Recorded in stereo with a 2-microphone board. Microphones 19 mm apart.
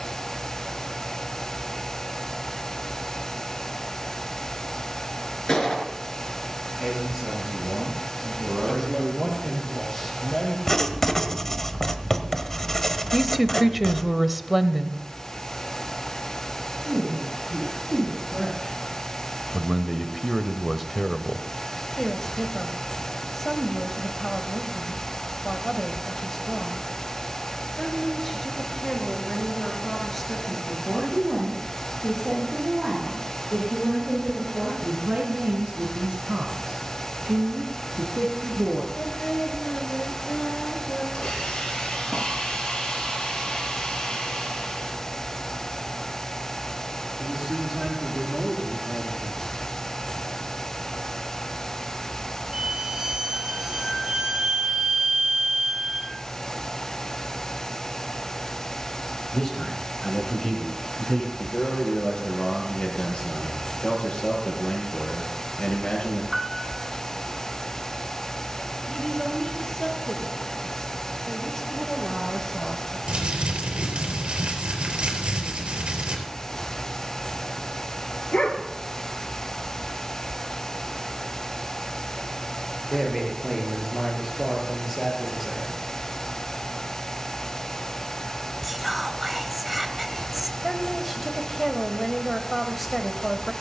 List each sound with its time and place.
5.5 s a gunshot: 35° left (ahead or behind), 3.5 m
6.8 s a man speaking: centre (ahead or behind), 6.5 m
8.7 s a man speaking: 15° left (ahead or behind), 5 m
10.7 s writing: 20° left (ahead or behind), 1.1 m
13.1 s a woman speaking: 5° right (ahead or behind), 0.9 m
16.8 s a woman speaking: 10° right (ahead or behind), 7.5 m
19.5 s a man speaking: centre (ahead or behind), 0.9 m
22.0 s a woman speaking: 15° left (ahead or behind), 1.4 m
27.8 s a woman speaking: 10° left (ahead or behind), 5 m
30.5 s a woman speaking: 5° left (ahead or behind), 7.5 m
34.8 s a woman speaking: 70° right (ahead or behind), 3.5 m
38.9 s singing: 70° left (ahead or behind), 3 m
41.1 s a hiss: 60° left (ahead or behind), 7.5 m
47.2 s a man speaking: 20° right (ahead or behind), 5 m
52.5 s a violin: 40° right (ahead or behind), 2.0 m
59.3 s a man speaking: 25° left (ahead or behind), 3.5 m
61.4 s a man speaking: 55° left (ahead or behind), 5.5 m
66.3 s a piano: centre (ahead or behind), 2.5 m
68.9 s a woman speaking: 25° left (ahead or behind), 5.5 m
73.1 s crumpling: 75° right (ahead or behind), 4.5 m
78.3 s a dog barking: 80° left, 2 m
82.9 s a man speaking: 5° left (ahead or behind), 5 m
88.6 s whispering: 10° right (ahead or behind), 1.3 m
90.6 s a woman speaking: centre (ahead or behind), 1.0 m